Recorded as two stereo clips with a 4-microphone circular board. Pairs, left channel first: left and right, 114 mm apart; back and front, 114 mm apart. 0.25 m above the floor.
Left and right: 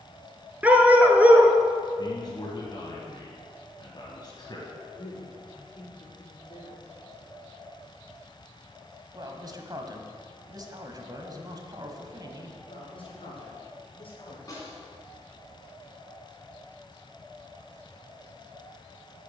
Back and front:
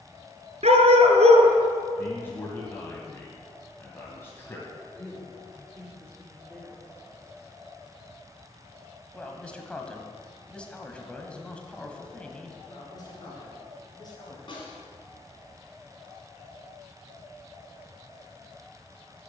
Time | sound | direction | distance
0.6 | a dog barking | 15° right | 1.2 m
2.0 | a man speaking | 115° left | 1.6 m
4.9 | a woman speaking | 95° left | 5 m
9.1 | a man speaking | 105° right | 1.3 m
12.7 | a man speaking | 125° left | 3.5 m
14.5 | a snare drum | 145° left | 3 m